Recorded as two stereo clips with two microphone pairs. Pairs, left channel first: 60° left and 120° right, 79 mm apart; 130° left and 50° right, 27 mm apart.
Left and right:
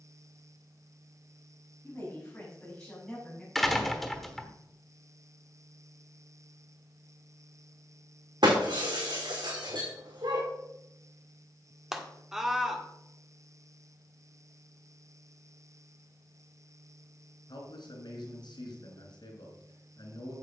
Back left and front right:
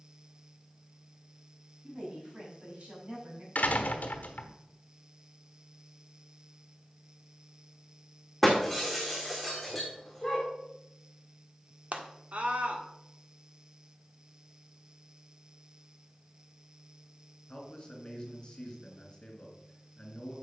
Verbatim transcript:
You may be frank, but he shall never marry me. Ah! Helpless amazement seized them as they looked, a note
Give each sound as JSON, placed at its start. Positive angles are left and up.
{"t": 1.8, "sound": "a woman speaking", "azimuth_deg": -10, "distance_m": 4.5}
{"t": 3.5, "sound": "a door slam", "azimuth_deg": 145, "distance_m": 1.1}
{"t": 8.4, "sound": "breaking glass", "azimuth_deg": -135, "distance_m": 3.5}
{"t": 11.9, "sound": "a scream", "azimuth_deg": -40, "distance_m": 1.5}
{"t": 17.5, "sound": "a man speaking", "azimuth_deg": 75, "distance_m": 3.0}